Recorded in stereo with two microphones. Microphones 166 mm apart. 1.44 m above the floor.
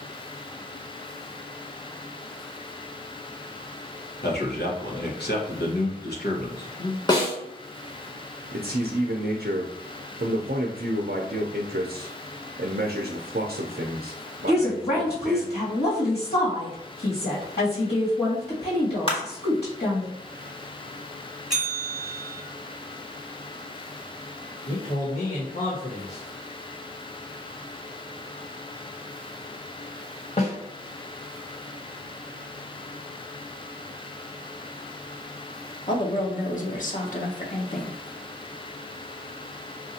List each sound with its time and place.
4.2 s a man speaking: 75° left (ahead or behind), 1.1 m
7.1 s a snare drum: 25° left (ahead or behind), 1.2 m
8.5 s a man speaking: 70° right (ahead or behind), 0.6 m
14.5 s a woman speaking: 80° left, 2 m
19.1 s crushing: 35° left (ahead or behind), 1.7 m
21.5 s a bell: 5° right (ahead or behind), 1.5 m
24.7 s a man speaking: 45° left (ahead or behind), 1.3 m
30.4 s a snare drum: 40° left (ahead or behind), 1.4 m
35.9 s a woman speaking: 50° left (ahead or behind), 0.9 m